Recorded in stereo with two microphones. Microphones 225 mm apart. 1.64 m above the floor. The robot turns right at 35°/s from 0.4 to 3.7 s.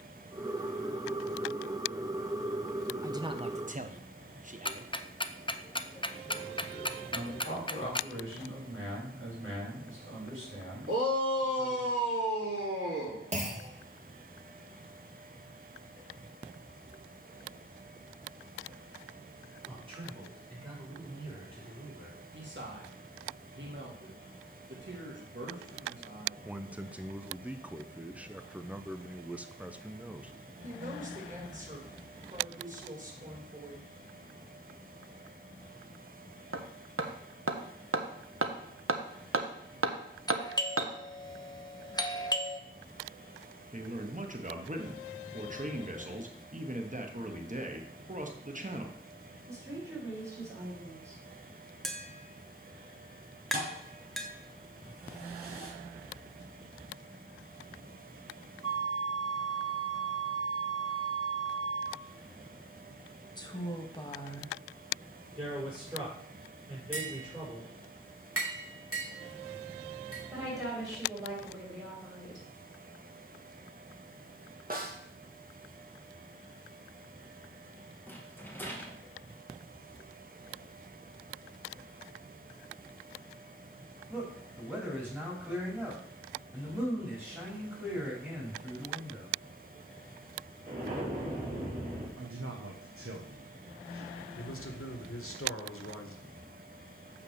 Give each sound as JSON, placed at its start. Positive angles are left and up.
{"t": 3.0, "sound": "a man speaking", "side_deg": -15, "distance_m": 1.0}
{"t": 4.7, "sound": "ticking", "side_deg": 20, "distance_m": 0.6}
{"t": 7.1, "sound": "a man speaking", "side_deg": -65, "distance_m": 5.5}
{"t": 10.9, "sound": "a shout", "side_deg": -75, "distance_m": 4.0}
{"t": 13.3, "sound": "a clunk", "side_deg": -30, "distance_m": 1.6}
{"t": 19.6, "sound": "a man speaking", "side_deg": -20, "distance_m": 5.0}
{"t": 22.3, "sound": "a man speaking", "side_deg": -55, "distance_m": 2.0}
{"t": 26.4, "sound": "a man speaking", "side_deg": -5, "distance_m": 0.7}
{"t": 30.6, "sound": "a woman speaking", "side_deg": -35, "distance_m": 2.5}
{"t": 36.5, "sound": "hammering", "side_deg": -70, "distance_m": 1.0}
{"t": 40.3, "sound": "a doorbell", "side_deg": 20, "distance_m": 0.9}
{"t": 43.7, "sound": "a man speaking", "side_deg": -35, "distance_m": 1.2}
{"t": 49.5, "sound": "a woman speaking", "side_deg": -15, "distance_m": 4.0}
{"t": 51.8, "sound": "tapping", "side_deg": 0, "distance_m": 1.1}
{"t": 53.5, "sound": "a thud", "side_deg": -45, "distance_m": 3.5}
{"t": 58.6, "sound": "a flute", "side_deg": 25, "distance_m": 1.4}
{"t": 63.4, "sound": "a woman speaking", "side_deg": 20, "distance_m": 1.2}
{"t": 65.4, "sound": "a man speaking", "side_deg": -20, "distance_m": 5.0}
{"t": 66.9, "sound": "tapping", "side_deg": -70, "distance_m": 3.5}
{"t": 70.3, "sound": "a woman speaking", "side_deg": -15, "distance_m": 5.0}
{"t": 74.7, "sound": "a snare drum", "side_deg": -40, "distance_m": 1.9}
{"t": 78.1, "sound": "a rattle", "side_deg": 10, "distance_m": 1.7}
{"t": 84.1, "sound": "a man speaking", "side_deg": -10, "distance_m": 4.5}
{"t": 90.7, "sound": "an explosion", "side_deg": -45, "distance_m": 5.0}
{"t": 92.2, "sound": "a man speaking", "side_deg": -75, "distance_m": 1.1}
{"t": 94.3, "sound": "a man speaking", "side_deg": 70, "distance_m": 1.4}